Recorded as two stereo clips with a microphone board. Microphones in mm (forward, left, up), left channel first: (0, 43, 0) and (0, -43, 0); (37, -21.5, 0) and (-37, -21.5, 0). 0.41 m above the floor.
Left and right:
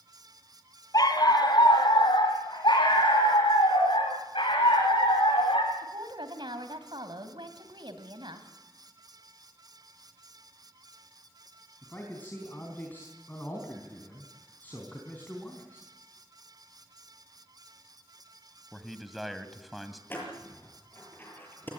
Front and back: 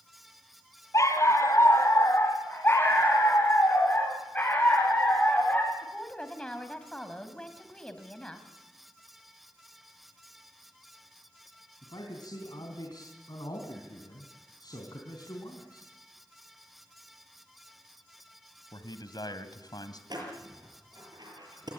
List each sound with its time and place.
0.9 s a dog barking: 45° left, 2.5 m; by 5.7 s 70° left, 9 m
5.8 s a woman speaking: 75° right, 3 m
11.8 s a man speaking: 20° left, 3.5 m
18.7 s a man speaking: straight ahead, 2 m
20.1 s a door slam: 155° left, 7.5 m